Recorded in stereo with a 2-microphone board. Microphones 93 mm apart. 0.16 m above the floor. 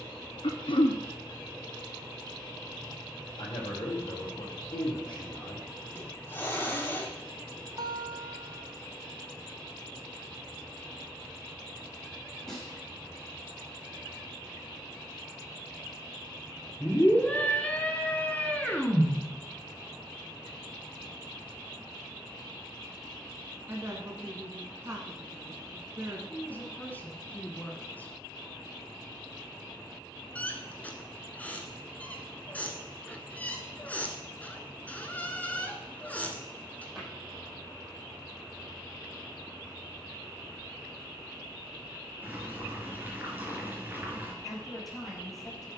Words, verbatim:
I never heard of those or seen them. And I hope you will be happy. There is a person who works. After a time, he said to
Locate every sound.
0.4 s throat clearing: 80° left, 0.7 m
3.4 s a man speaking: 55° left (ahead or behind), 4 m
6.0 s a hiss: 25° left (ahead or behind), 1.7 m
7.8 s a guitar: 50° right (ahead or behind), 1.2 m
12.5 s a snare drum: 5° left (ahead or behind), 5 m
16.8 s a scream: 15° left (ahead or behind), 1.6 m
23.7 s a woman speaking: 30° right (ahead or behind), 1.2 m
26.3 s a woman speaking: 20° left (ahead or behind), 1.6 m
30.4 s a squeak: 15° left (ahead or behind), 1.2 m
37.0 s a cupboard door: centre (ahead or behind), 3.5 m
42.2 s boiling: 20° right (ahead or behind), 2.5 m
44.4 s a woman speaking: centre (ahead or behind), 4.5 m